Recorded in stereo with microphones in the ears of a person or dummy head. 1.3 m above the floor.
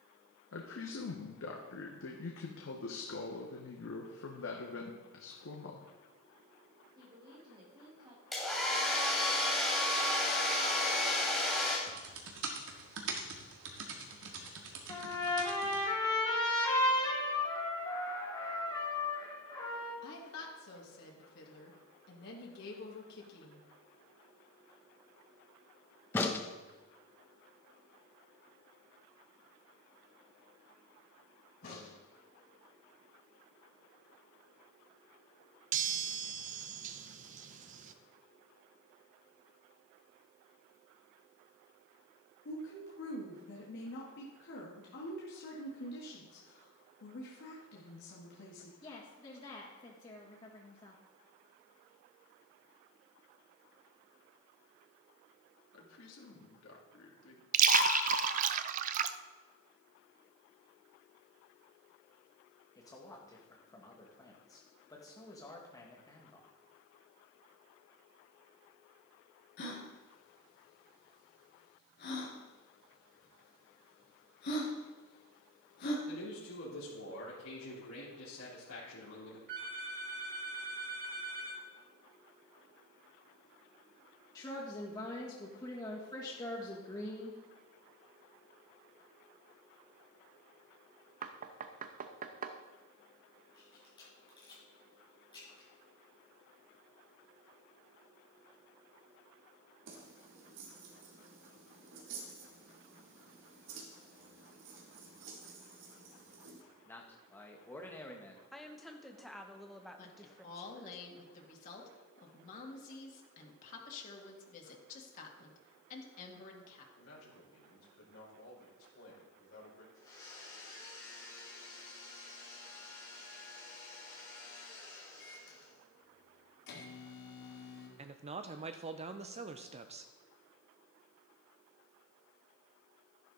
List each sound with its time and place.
0.5 s a man speaking: 75° left (ahead or behind), 1.2 m
7.0 s a woman speaking: 20° right (ahead or behind), 4 m
8.3 s a hair dryer: 5° left (ahead or behind), 3 m
11.9 s typing on a keyboard: 75° right (ahead or behind), 1.6 m
14.9 s a trumpet: 20° left (ahead or behind), 3 m
20.0 s a woman speaking: 60° left (ahead or behind), 2 m
26.1 s a crack: 10° left (ahead or behind), 1.1 m
31.6 s a crack: 50° left (ahead or behind), 5.5 m
35.7 s a chime: 45° right (ahead or behind), 0.9 m
42.5 s a woman speaking: 65° left (ahead or behind), 1.9 m
48.8 s a woman speaking: 30° left (ahead or behind), 2.0 m
55.7 s a man speaking: 75° left (ahead or behind), 3 m
57.5 s a splash: 45° right (ahead or behind), 0.5 m
62.8 s a man speaking: 20° left (ahead or behind), 2.0 m
69.6 s a gasp: 55° left (ahead or behind), 4.5 m
76.1 s a man speaking: 85° left, 4 m
79.5 s a phone ringing: 60° right (ahead or behind), 5 m
84.3 s a woman speaking: 20° left (ahead or behind), 1.8 m
91.2 s knocking: 40° right (ahead or behind), 0.7 m
93.5 s a camera shutter: 25° left (ahead or behind), 5.5 m
99.9 s keys jangling: 65° right (ahead or behind), 1.8 m
106.8 s a man speaking: 10° left (ahead or behind), 1.3 m
108.5 s a woman speaking: centre (ahead or behind), 1.2 m
110.0 s a woman speaking: 45° left (ahead or behind), 2 m
117.0 s a man speaking: 90° left, 4.5 m
119.9 s a blender: 20° left (ahead or behind), 5 m
125.2 s a microwave: 65° left (ahead or behind), 2 m
128.0 s a man speaking: 30° right (ahead or behind), 0.8 m